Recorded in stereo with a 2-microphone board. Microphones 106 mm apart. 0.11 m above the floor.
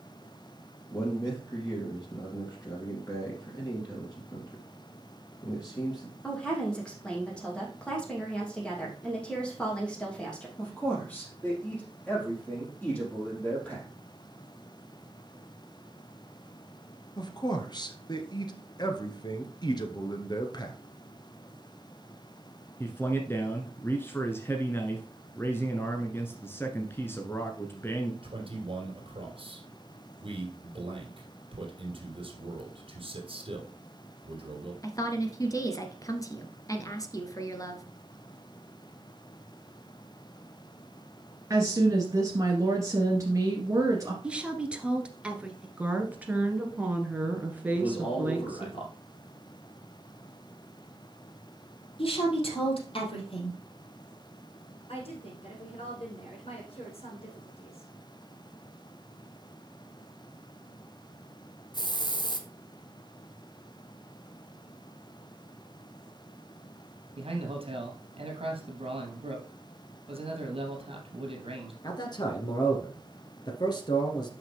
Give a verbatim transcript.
One myth per year is not an extravagant bag for any intelligent hunter. And it seems... Oh, heavens, exclaimed Matilda, clasping her hands together, and the tears falling still faster. Of course. They eat everything eatable in their pack. Of course. They eat everything eatable in their pack. He flung it down, reached for his heavy knife, raising an arm against the second piece of rock which banged twenty-one across. We blank put into this world to sit still. Woodrow Wilson. I thought in a few days I could come to you and ask you for your love. As soon as this my lord said unto me words, he shall be told everything. Garth turned upon her a face of blank. I thought. He shall be told everything. I did think that if we had all been there, it might have cured some difficulties. Behind the hotel, and across the brawling brook, was another level-topped wooded range. At that time, moreover, the first storm was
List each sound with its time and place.
0.9 s a man speaking: 35° left (ahead or behind), 2.5 m
6.2 s a woman speaking: 10° left (ahead or behind), 3.5 m
10.6 s a man speaking: 10° left (ahead or behind), 4.5 m
17.2 s a man speaking: 45° left (ahead or behind), 1.5 m
22.8 s a man speaking: 20° left (ahead or behind), 1.1 m
28.2 s a man speaking: 55° right (ahead or behind), 3 m
34.8 s a woman speaking: 35° left (ahead or behind), 1.5 m
41.5 s a woman speaking: 30° right (ahead or behind), 1.8 m
44.2 s a woman speaking: 10° right (ahead or behind), 1.4 m
45.8 s a woman speaking: 15° right (ahead or behind), 1.7 m
47.7 s a man speaking: 60° left (ahead or behind), 4.5 m
52.0 s a woman speaking: 60° left (ahead or behind), 3.5 m
54.9 s a woman speaking: 70° left (ahead or behind), 5 m
61.7 s a hiss: 45° left (ahead or behind), 1.1 m
67.2 s a man speaking: 65° right (ahead or behind), 2.5 m
71.8 s a man speaking: 45° left (ahead or behind), 1.8 m